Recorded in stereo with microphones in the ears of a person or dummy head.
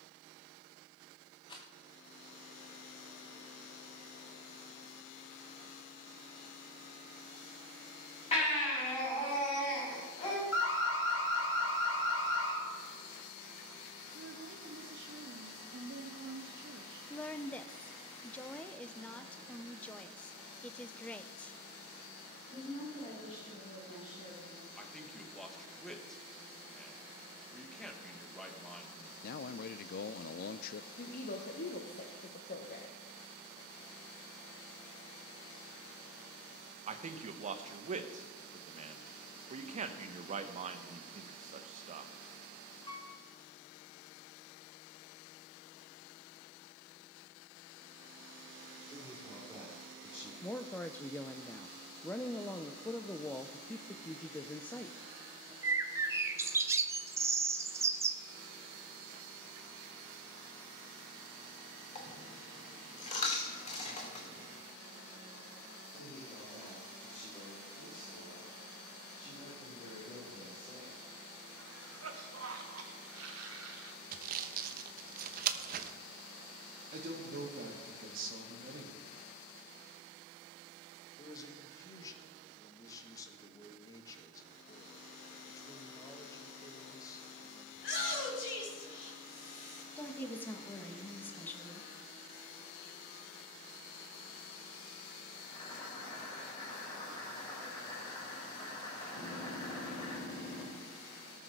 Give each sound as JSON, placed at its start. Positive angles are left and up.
{"t": 1.5, "sound": "a rattle", "side_deg": 25, "distance_m": 1.5}
{"t": 8.3, "sound": "a baby crying", "side_deg": 40, "distance_m": 5.5}
{"t": 10.5, "sound": "an alarm", "side_deg": 85, "distance_m": 4.5}
{"t": 14.1, "sound": "a woman speaking", "side_deg": -60, "distance_m": 1.6}
{"t": 17.1, "sound": "a woman speaking", "side_deg": 10, "distance_m": 0.5}
{"t": 22.5, "sound": "a woman speaking", "side_deg": 45, "distance_m": 4.0}
{"t": 24.8, "sound": "a man speaking", "side_deg": 5, "distance_m": 1.6}
{"t": 29.2, "sound": "a man speaking", "side_deg": 55, "distance_m": 0.5}
{"t": 31.0, "sound": "a woman speaking", "side_deg": 45, "distance_m": 1.0}
{"t": 36.9, "sound": "a man speaking", "side_deg": -35, "distance_m": 0.8}
{"t": 42.9, "sound": "a piano", "side_deg": 25, "distance_m": 1.7}
{"t": 48.9, "sound": "a man speaking", "side_deg": -10, "distance_m": 3.0}
{"t": 50.4, "sound": "a woman speaking", "side_deg": 5, "distance_m": 0.5}
{"t": 55.6, "sound": "a bird", "side_deg": -15, "distance_m": 0.9}
{"t": 62.0, "sound": "a dropped coin", "side_deg": 35, "distance_m": 2.0}
{"t": 65.9, "sound": "a man speaking", "side_deg": 35, "distance_m": 6.0}
{"t": 71.6, "sound": "a cough", "side_deg": -75, "distance_m": 1.0}
{"t": 74.1, "sound": "sawing", "side_deg": -55, "distance_m": 0.8}
{"t": 76.9, "sound": "a man speaking", "side_deg": -55, "distance_m": 2.0}
{"t": 81.2, "sound": "a man speaking", "side_deg": 20, "distance_m": 1.6}
{"t": 87.8, "sound": "a shout", "side_deg": 70, "distance_m": 4.5}
{"t": 90.0, "sound": "a woman speaking", "side_deg": 10, "distance_m": 1.3}
{"t": 95.4, "sound": "boiling", "side_deg": 30, "distance_m": 6.0}
{"t": 99.2, "sound": "a gunshot", "side_deg": 35, "distance_m": 6.0}